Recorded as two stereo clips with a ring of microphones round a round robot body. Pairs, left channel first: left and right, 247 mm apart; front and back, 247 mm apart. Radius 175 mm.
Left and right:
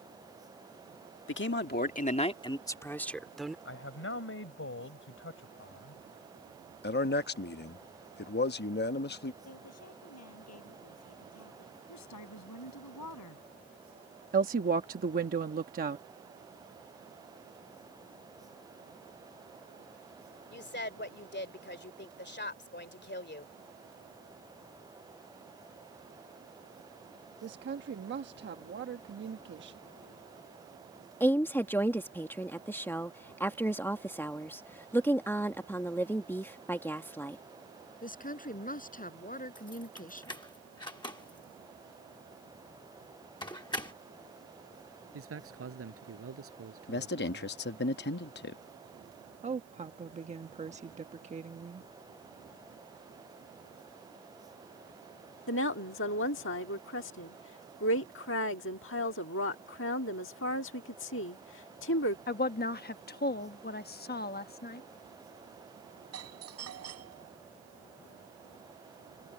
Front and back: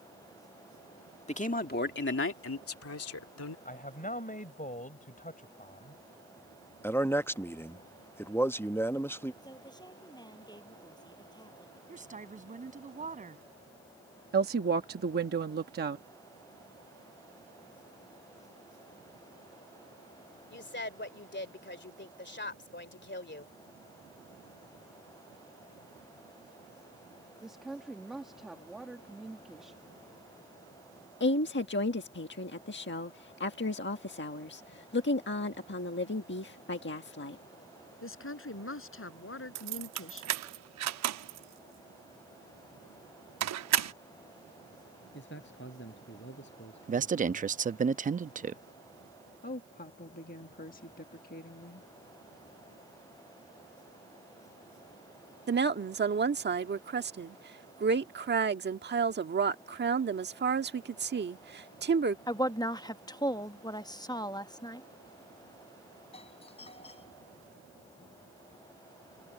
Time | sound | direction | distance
1.3 | a man speaking | 60° left | ?
3.6 | a man speaking | 55° left | ?
6.8 | a man speaking | 75° left | ?
9.4 | a woman speaking | 75° left | ?
11.9 | a woman speaking | 120° left | ?
14.3 | a woman speaking | 140° right | ?
20.5 | a woman speaking | 45° left | ?
27.4 | a woman speaking | 90° right | ?
31.2 | a woman speaking | 10° left | ?
38.0 | a woman speaking | 35° left | ?
39.5 | keys jangling | 165° left | ?
45.1 | a man speaking | 60° right | ?
46.9 | a man speaking | 125° left | ?
49.4 | a woman speaking | 40° right | ?
55.5 | a woman speaking | 135° left | ?
62.3 | a woman speaking | 65° left | ?
66.1 | a doorbell | 75° right | ?